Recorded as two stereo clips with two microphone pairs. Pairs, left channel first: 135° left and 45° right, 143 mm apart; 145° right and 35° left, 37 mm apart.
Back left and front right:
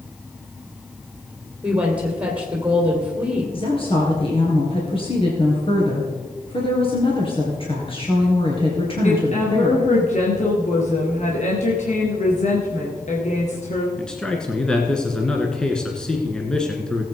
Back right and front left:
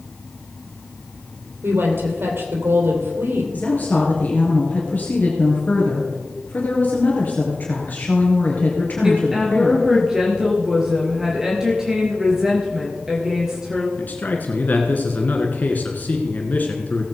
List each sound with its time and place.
1.6 s a woman speaking: 35° left, 4 m
3.5 s a woman speaking: 175° right, 3 m
9.0 s a woman speaking: 115° left, 2.5 m
14.0 s a man speaking: 140° right, 1.4 m